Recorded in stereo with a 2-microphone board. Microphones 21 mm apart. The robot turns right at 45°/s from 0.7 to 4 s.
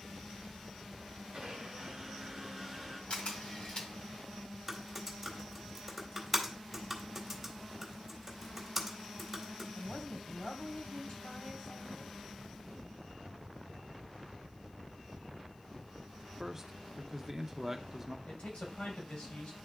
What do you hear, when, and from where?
1.3 s a blender: 65° right, 1.8 m; by 3.0 s 10° left, 1.8 m
3.1 s a camera shutter: 55° left (ahead or behind), 1.7 m; by 3.9 s 35° left (ahead or behind), 1.7 m
4.7 s typing on a keyboard: 5° right (ahead or behind), 1.9 m
9.8 s a woman speaking: 50° left (ahead or behind), 2.5 m
16.4 s a man speaking: 20° right (ahead or behind), 0.6 m
18.3 s a man speaking: 65° left (ahead or behind), 3.5 m